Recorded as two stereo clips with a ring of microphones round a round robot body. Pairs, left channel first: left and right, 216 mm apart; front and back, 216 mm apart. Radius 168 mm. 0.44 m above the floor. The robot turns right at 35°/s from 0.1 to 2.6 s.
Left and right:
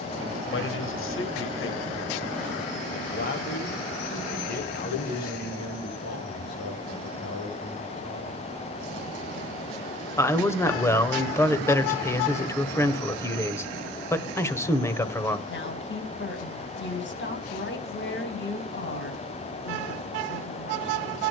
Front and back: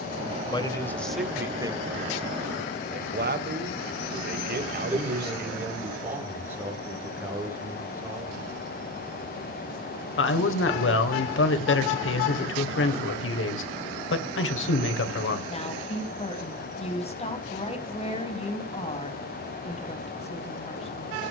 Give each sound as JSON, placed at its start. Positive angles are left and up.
{"t": 0.5, "sound": "a man speaking", "azimuth_deg": 70, "distance_m": 2.5}
{"t": 4.9, "sound": "a man speaking", "azimuth_deg": 100, "distance_m": 8.5}
{"t": 10.2, "sound": "a man speaking", "azimuth_deg": 15, "distance_m": 2.0}
{"t": 15.5, "sound": "a woman speaking", "azimuth_deg": 60, "distance_m": 4.5}